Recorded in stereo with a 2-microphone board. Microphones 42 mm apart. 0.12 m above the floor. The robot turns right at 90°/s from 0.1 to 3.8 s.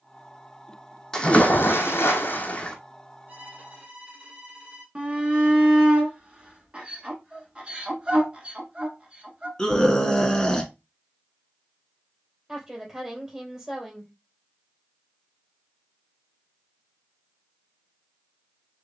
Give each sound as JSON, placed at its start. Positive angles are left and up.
{"t": 1.1, "sound": "a splash", "azimuth_deg": 15, "distance_m": 0.9}
{"t": 3.3, "sound": "a violin", "azimuth_deg": -90, "distance_m": 1.7}
{"t": 5.0, "sound": "a shout", "side_deg": -25, "distance_m": 1.5}
{"t": 9.6, "sound": "a scream", "side_deg": 15, "distance_m": 1.1}
{"t": 12.5, "sound": "a woman speaking", "side_deg": -15, "distance_m": 3.0}